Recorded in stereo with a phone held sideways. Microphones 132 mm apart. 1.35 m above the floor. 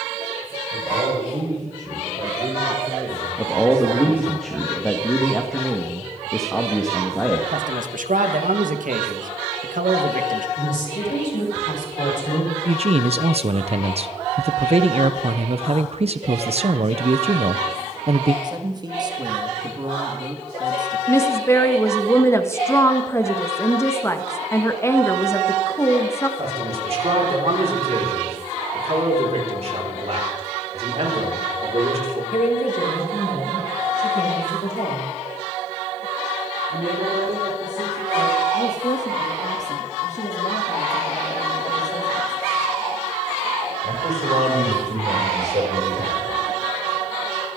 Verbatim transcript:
Of all the beauty featured that brooding afternoon, this obvious anxiety. Customers prescribe them on these occasions. The color of the victim's Eugene is also in attendance, with the pervading air upon him of having presupposed the ceremony to be a funeral, and it being seven feet square, the broad Missus Berry was a woman of strong prejudice and dislikes, and her anger was of the cold side. Customers prescribed them on these occasions. The color of the victim shall be black, as an emblem of the wished for. Hearing Virginia come in, she came into the hall. And they were aware that the secret was forcibly absent, and she was not going to have any assistance. After surrounding the two men, he said,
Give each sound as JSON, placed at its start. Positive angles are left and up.
{"t": 0.7, "sound": "a man speaking", "side_deg": -45, "distance_m": 5.0}
{"t": 3.4, "sound": "a man speaking", "side_deg": 5, "distance_m": 1.6}
{"t": 7.5, "sound": "a man speaking", "side_deg": -85, "distance_m": 1.5}
{"t": 10.6, "sound": "a woman speaking", "side_deg": 70, "distance_m": 5.0}
{"t": 12.7, "sound": "a man speaking", "side_deg": -50, "distance_m": 0.9}
{"t": 18.4, "sound": "a man speaking", "side_deg": -30, "distance_m": 1.9}
{"t": 21.1, "sound": "a woman speaking", "side_deg": 20, "distance_m": 1.6}
{"t": 26.4, "sound": "a man speaking", "side_deg": -50, "distance_m": 5.0}
{"t": 32.3, "sound": "a woman speaking", "side_deg": 65, "distance_m": 6.0}
{"t": 36.7, "sound": "a woman speaking", "side_deg": -70, "distance_m": 3.5}
{"t": 38.5, "sound": "a woman speaking", "side_deg": 60, "distance_m": 2.5}
{"t": 43.8, "sound": "a man speaking", "side_deg": -65, "distance_m": 6.5}